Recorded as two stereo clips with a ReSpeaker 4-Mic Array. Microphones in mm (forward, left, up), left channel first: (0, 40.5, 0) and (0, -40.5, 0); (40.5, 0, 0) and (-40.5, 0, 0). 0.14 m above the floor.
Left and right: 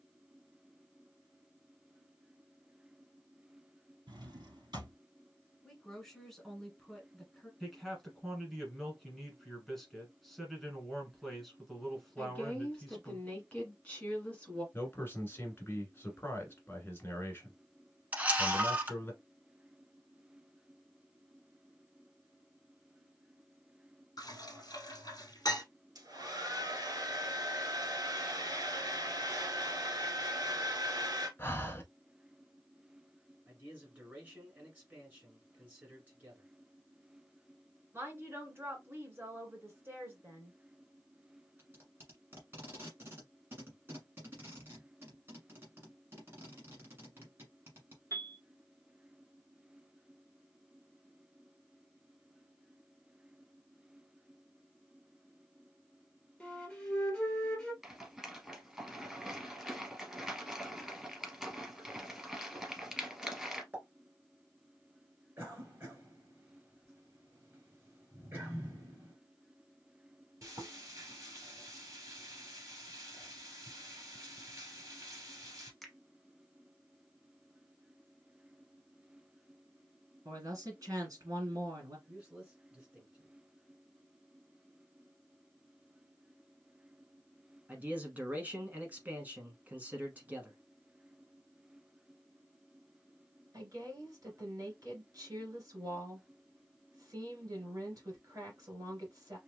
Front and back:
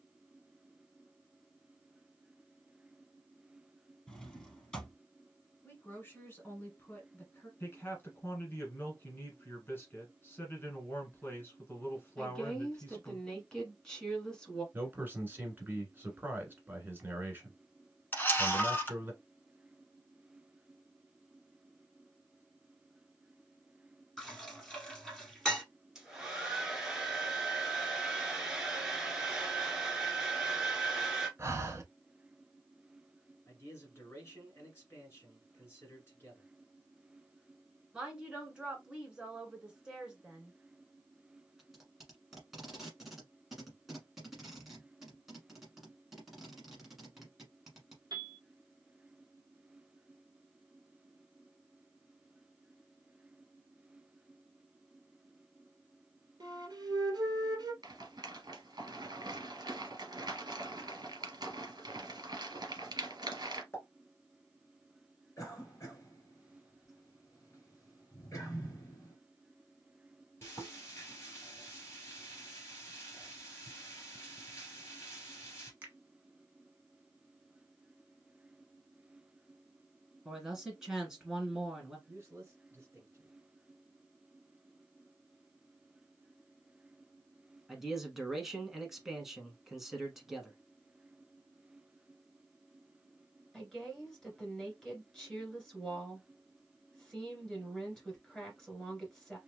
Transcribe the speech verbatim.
We grocers only put the cur- Take half the quantity of milk you need for your biscuit, set it in a warm place with a little flour and a teaspoon. I gazed at the naked, cheerless wall. No person seemed to be surprised by his narration. And the master of the... Ideas of duration and expansion considered together. Mind you don't drop leaves all over the stairs then. For thus it chanced one morn with useless distinction. Ideas of duration and expansion considered together. I gazed at the naked, cheerless wall, seamed and rent with cracks along its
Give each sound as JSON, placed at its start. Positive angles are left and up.
{"t": 4.1, "sound": "a drawer", "azimuth_deg": -80, "distance_m": 2.0}
{"t": 5.6, "sound": "a woman speaking", "azimuth_deg": 10, "distance_m": 1.3}
{"t": 7.6, "sound": "a man speaking", "azimuth_deg": 5, "distance_m": 1.4}
{"t": 12.2, "sound": "a woman speaking", "azimuth_deg": 65, "distance_m": 1.5}
{"t": 14.7, "sound": "a man speaking", "azimuth_deg": 130, "distance_m": 1.3}
{"t": 18.1, "sound": "a camera shutter", "azimuth_deg": -35, "distance_m": 0.8}
{"t": 24.2, "sound": "dishes clattering", "azimuth_deg": 85, "distance_m": 1.2}
{"t": 25.9, "sound": "a hair dryer", "azimuth_deg": -100, "distance_m": 1.2}
{"t": 31.4, "sound": "breathing", "azimuth_deg": 140, "distance_m": 0.6}
{"t": 33.5, "sound": "a man speaking", "azimuth_deg": -35, "distance_m": 2.0}
{"t": 37.9, "sound": "a woman speaking", "azimuth_deg": -110, "distance_m": 1.8}
{"t": 41.6, "sound": "tape being pulled", "azimuth_deg": -95, "distance_m": 1.4}
{"t": 48.1, "sound": "a piano", "azimuth_deg": -145, "distance_m": 0.9}
{"t": 56.4, "sound": "a flute", "azimuth_deg": 165, "distance_m": 1.1}
{"t": 57.8, "sound": "a rattle", "azimuth_deg": -175, "distance_m": 1.8}
{"t": 63.7, "sound": "a pop", "azimuth_deg": -30, "distance_m": 1.8}
{"t": 65.4, "sound": "a cough", "azimuth_deg": -35, "distance_m": 2.0}
{"t": 70.4, "sound": "frying", "azimuth_deg": -50, "distance_m": 1.9}
{"t": 75.8, "sound": "a finger snap", "azimuth_deg": 165, "distance_m": 0.9}
{"t": 80.2, "sound": "a man speaking", "azimuth_deg": -95, "distance_m": 2.0}
{"t": 82.1, "sound": "a man speaking", "azimuth_deg": -155, "distance_m": 1.9}
{"t": 87.7, "sound": "a man speaking", "azimuth_deg": -100, "distance_m": 1.1}
{"t": 93.5, "sound": "a woman speaking", "azimuth_deg": -80, "distance_m": 2.5}